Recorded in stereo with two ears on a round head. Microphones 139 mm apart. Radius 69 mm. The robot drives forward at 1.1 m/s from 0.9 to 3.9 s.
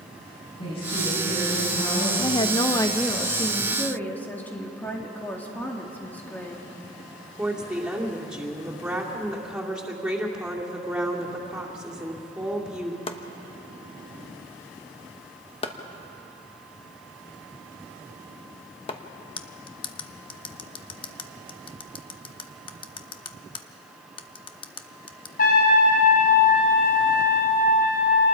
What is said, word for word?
I had no idea. I seemed curious as to your private correspondence, Miss Gray. Towards the end of June, the bracken that covers the greater part of the ground of the copse is in full beauty.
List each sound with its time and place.
0.6 s a woman speaking: 35° left (ahead or behind), 10 m; by 2.1 s 30° left (ahead or behind), 11 m
2.2 s a woman speaking: 30° left (ahead or behind), 0.8 m; by 6.7 s 10° left (ahead or behind), 2 m
7.4 s a woman speaking: 5° right (ahead or behind), 2.5 m
13.1 s chopping: 35° left (ahead or behind), 1.0 m
19.4 s cutlery clinking: 30° left (ahead or behind), 0.8 m
25.4 s a trumpet: 55° left (ahead or behind), 3.5 m